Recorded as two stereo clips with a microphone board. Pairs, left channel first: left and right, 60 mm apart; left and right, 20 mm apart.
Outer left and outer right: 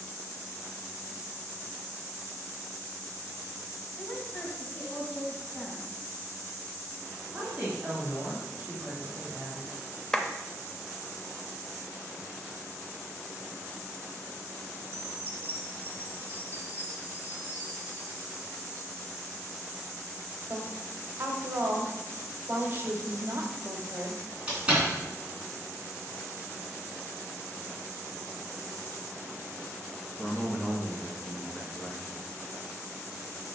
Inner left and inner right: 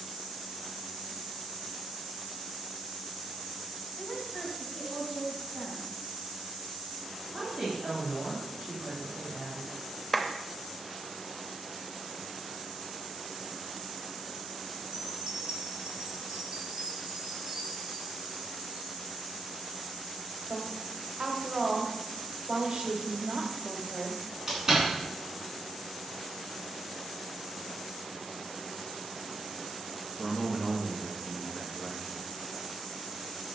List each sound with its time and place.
4.0 s a woman speaking: 20° left (ahead or behind), 2.5 m
7.3 s a woman speaking: 20° right (ahead or behind), 2.5 m
10.1 s a clap: 10° left (ahead or behind), 0.7 m
14.9 s a chime: 40° right (ahead or behind), 1.8 m
20.5 s a woman speaking: 40° right (ahead or behind), 1.4 m
24.5 s a door slam: 20° right (ahead or behind), 3 m
30.2 s a man speaking: 10° left (ahead or behind), 3 m